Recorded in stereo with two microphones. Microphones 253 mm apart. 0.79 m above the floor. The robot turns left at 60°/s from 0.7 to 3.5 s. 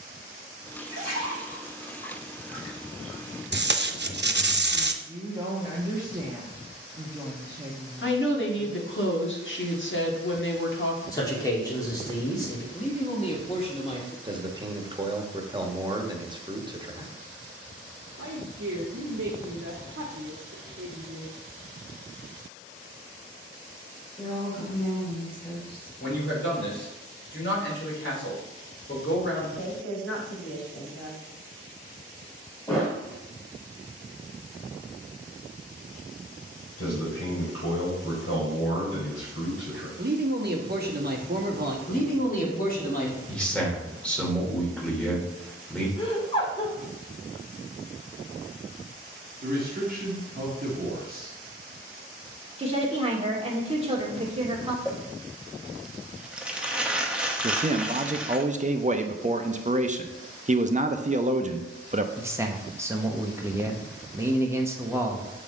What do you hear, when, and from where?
0.8 s a splash: 70° right (ahead or behind), 3.5 m; by 3.2 s 35° left (ahead or behind), 3.5 m
3.5 s tape being pulled: 45° right (ahead or behind), 0.5 m
5.0 s a woman speaking: 15° right (ahead or behind), 1.0 m
8.0 s a woman speaking: 50° left (ahead or behind), 1.4 m
11.1 s a man speaking: 15° left (ahead or behind), 2 m
12.7 s a man speaking: 25° left (ahead or behind), 1.4 m
14.2 s a man speaking: 20° right (ahead or behind), 1.0 m
18.2 s a woman speaking: 65° right (ahead or behind), 1.2 m
24.2 s a woman speaking: 25° left (ahead or behind), 2.5 m
26.0 s a man speaking: 45° left (ahead or behind), 3 m
29.6 s a woman speaking: 65° left (ahead or behind), 3.5 m
32.7 s a thud: 15° left (ahead or behind), 3 m
36.8 s a man speaking: 60° left (ahead or behind), 4 m
40.0 s a man speaking: 40° right (ahead or behind), 1.3 m
41.9 s a man speaking: 35° left (ahead or behind), 2 m
43.3 s a man speaking: 5° left (ahead or behind), 2 m
46.0 s laughter: 20° left (ahead or behind), 2 m
49.4 s a man speaking: 35° right (ahead or behind), 1.6 m
52.6 s a woman speaking: 25° right (ahead or behind), 1.6 m
54.9 s crumpling: 5° right (ahead or behind), 0.8 m
57.4 s a man speaking: 30° right (ahead or behind), 0.6 m
62.2 s a man speaking: 10° right (ahead or behind), 0.9 m